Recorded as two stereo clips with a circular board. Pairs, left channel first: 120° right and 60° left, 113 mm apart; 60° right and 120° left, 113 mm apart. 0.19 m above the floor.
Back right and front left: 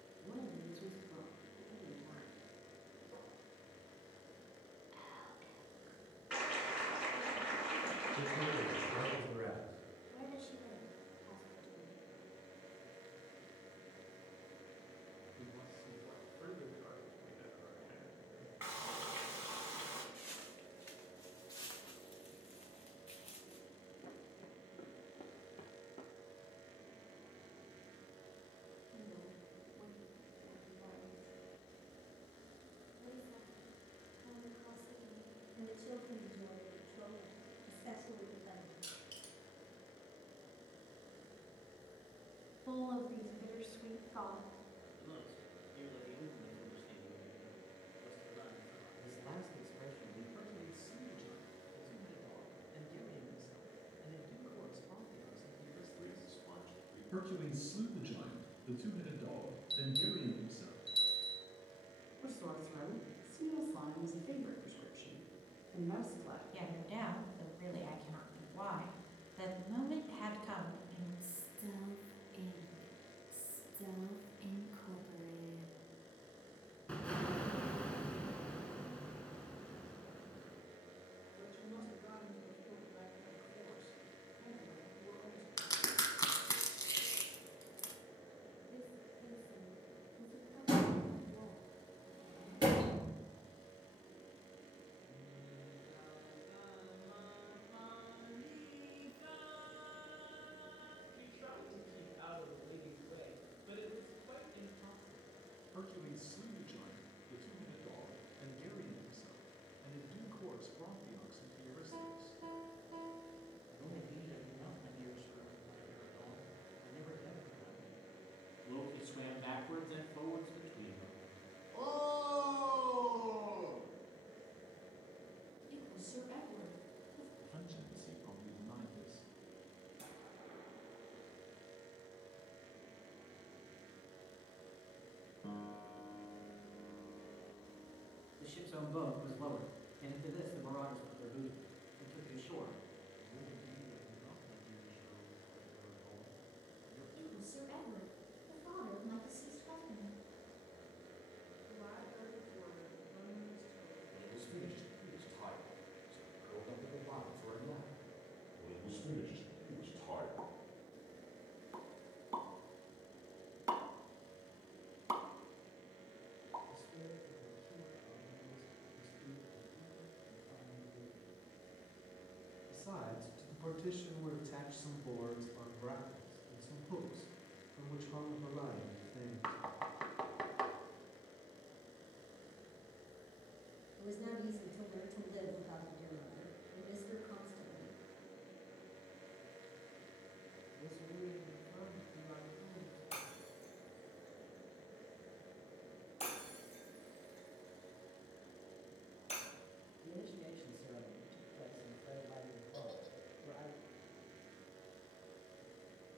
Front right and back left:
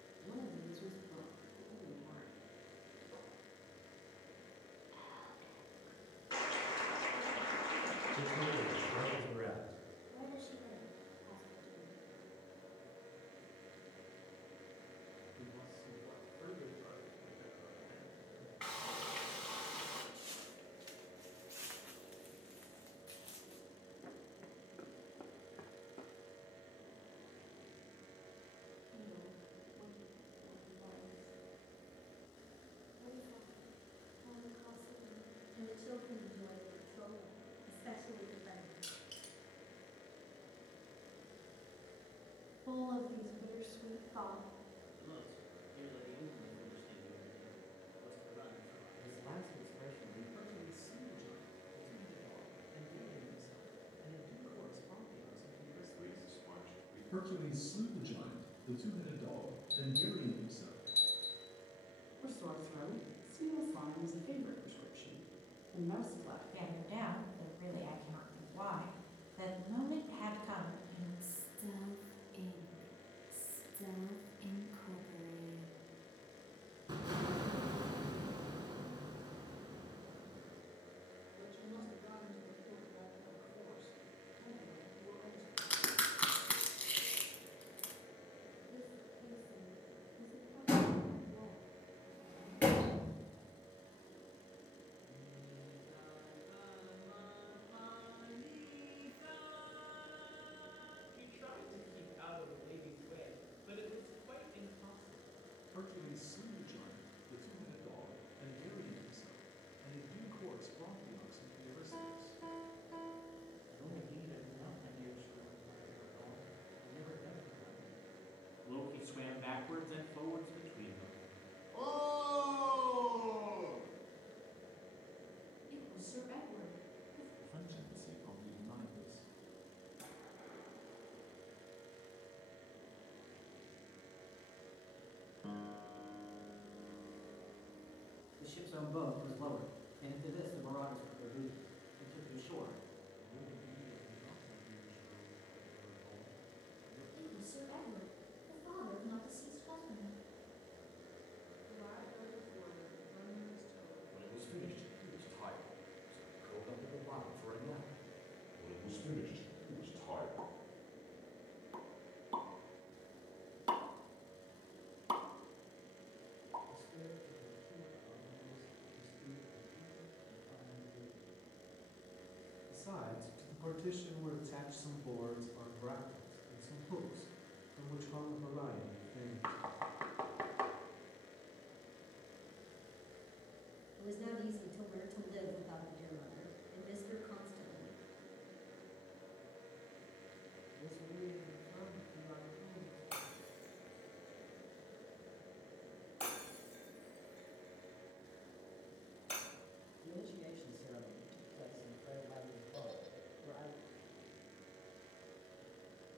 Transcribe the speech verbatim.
One of these was the book. Just wondering, where is Rex? Where does she live? He wants to see what further project we got right there. And the children enjoy it so much, especially the family. Full of these bittersweet thoughts. Look, you're like the only one who understands you already. What's the run from? His last expression referred to his signature as a dog and giving himself, and in due course, Orpheus and the first three sponge. Hercules slew the giant, the two-headed dog, and burying himself. For sore throat, snail slime is a favorite prescription. And mouse flesh. Yeah, no doubt, though really I cannot think why, that the moment had come and Stealth Incorporated. Stealth Incorporated. But you must have gotten to the field back of the force. Anyway, we're almost. This Hasten is a problem wall. Out of the lady's way, but it was quite impossible. Hercules slew the giant, the two-headed dog, and buried himself, and in due course brought the oxen to Eurystheus. No, indeed, I did not my dear sir, my dear dog. I never ever forgot you. Loki swam backwards and forwards between them. Oh! It was Sir Edward. The French embassy probably denied this. The ship's own boat was lowered, and into this the marauders put their booty and took it ashore. It was Sir Edward, the father of my deceased husband. The lad heard his order, running his toe. When it was finished, he was tired, so he curled up in the bottom for a nap. When it was finished, he was tired. Besides, to the partition were attached some boards or brackets and some hooks, from which hung a variety of things. It was not easy to learn to live without a dear mother, and missed her constantly. This weary and firm beyond things. The initiation ceremony took place in Fair Valley's Bar, where I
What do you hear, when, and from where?
0.2 s a woman speaking: 15° right, 1.7 m
3.1 s a cupboard door: 40° left, 2.5 m
4.9 s whispering: 10° right, 2 m
6.3 s a clap: 20° right, 1.9 m
8.2 s a man speaking: 35° left, 1.0 m
10.1 s a woman speaking: 160° left, 1.5 m
15.4 s a man speaking: 20° right, 2.5 m
18.6 s frying: 15° left, 1.8 m
20.1 s footsteps: 165° left, 1.8 m; by 23.6 s 90° right, 0.9 m
24.0 s footsteps: 165° right, 1.6 m; by 26.1 s 80° right, 0.8 m
28.9 s a woman speaking: 120° left, 1.1 m
33.0 s a woman speaking: 45° left, 2.5 m
35.6 s a woman speaking: 40° left, 3 m
38.8 s crushing: 25° left, 2 m
42.7 s a woman speaking: 160° left, 1.3 m
45.0 s a man speaking: 175° left, 1.2 m
49.0 s a man speaking: 25° right, 1.0 m
50.3 s a man speaking: 55° right, 1.0 m
55.8 s a man speaking: 115° right, 2.0 m
57.1 s a man speaking: 10° right, 3 m
59.7 s a bell: 120° right, 1.5 m
62.2 s a woman speaking: 95° left, 1.5 m
66.5 s a woman speaking: 155° left, 1.1 m
71.2 s a woman speaking: 5° right, 1.3 m
76.9 s an explosion: 165° left, 0.5 m
81.3 s a woman speaking: 150° left, 1.5 m
85.6 s a crack: 125° right, 0.8 m
88.7 s a woman speaking: 170° right, 1.2 m
90.7 s a door slam: 15° left, 2.5 m
95.1 s singing: 80° left, 1.4 m
101.1 s a woman speaking: 60° left, 2 m
105.7 s a man speaking: 50° right, 1.1 m
111.9 s a piano: 25° left, 1.6 m
113.7 s a man speaking: 150° left, 1.4 m
118.7 s a man speaking: 120° right, 1.4 m
121.7 s a shout: 30° left, 1.6 m
125.7 s a woman speaking: 130° right, 2.5 m
127.4 s a man speaking: 120° left, 1.1 m
130.0 s a gunshot: 40° left, 3 m
135.4 s a piano: 160° right, 0.5 m
138.4 s a man speaking: 40° right, 1.7 m
143.2 s a man speaking: 110° left, 1.1 m
147.2 s a woman speaking: 10° right, 3 m
151.7 s a woman speaking: 5° right, 2.0 m
154.1 s a man speaking: 55° left, 1.8 m
158.6 s a man speaking: 35° left, 2.5 m
160.4 s a pop: 105° left, 0.7 m
166.7 s a man speaking: 20° left, 3 m
172.7 s a man speaking: 55° right, 1.4 m
179.4 s knocking: 145° left, 0.7 m
184.0 s a woman speaking: 30° left, 1.6 m
190.7 s a man speaking: 100° right, 1.1 m
193.1 s breaking glass: 140° right, 2.5 m
200.0 s a man speaking: 5° left, 1.1 m
202.7 s a giggle: 160° right, 0.6 m